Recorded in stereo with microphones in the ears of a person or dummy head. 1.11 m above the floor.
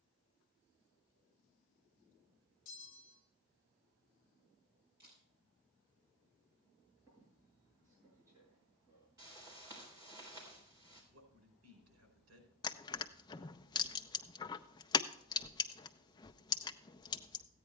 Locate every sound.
2.6 s a bell: 35° left (ahead or behind), 1.0 m
5.0 s a camera shutter: 30° right (ahead or behind), 7 m
7.1 s a squeak: 20° right (ahead or behind), 7 m
9.2 s a whoosh: 20° right (ahead or behind), 3.5 m
11.1 s a man speaking: 80° right, 4.5 m
12.6 s crushing: 15° left (ahead or behind), 0.5 m